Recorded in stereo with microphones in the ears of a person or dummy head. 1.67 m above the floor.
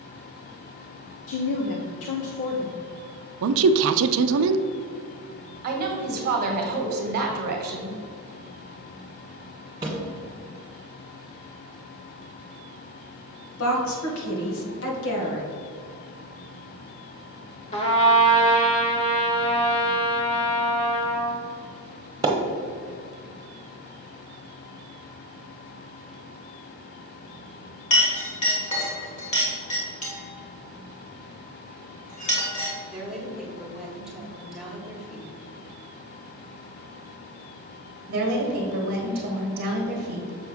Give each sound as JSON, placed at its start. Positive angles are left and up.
{"t": 1.3, "sound": "a woman speaking", "side_deg": 45, "distance_m": 0.5}
{"t": 3.4, "sound": "a woman speaking", "side_deg": -75, "distance_m": 0.5}
{"t": 5.6, "sound": "a woman speaking", "side_deg": -40, "distance_m": 1.3}
{"t": 9.8, "sound": "a thud", "side_deg": -25, "distance_m": 1.8}
{"t": 13.6, "sound": "a woman speaking", "side_deg": 70, "distance_m": 2.0}
{"t": 17.7, "sound": "a trumpet", "side_deg": 30, "distance_m": 1.1}
{"t": 22.2, "sound": "a splash", "side_deg": -25, "distance_m": 1.4}
{"t": 27.9, "sound": "a clink", "side_deg": 40, "distance_m": 1.5}
{"t": 32.9, "sound": "a woman speaking", "side_deg": -10, "distance_m": 1.8}
{"t": 38.1, "sound": "a woman speaking", "side_deg": -40, "distance_m": 1.2}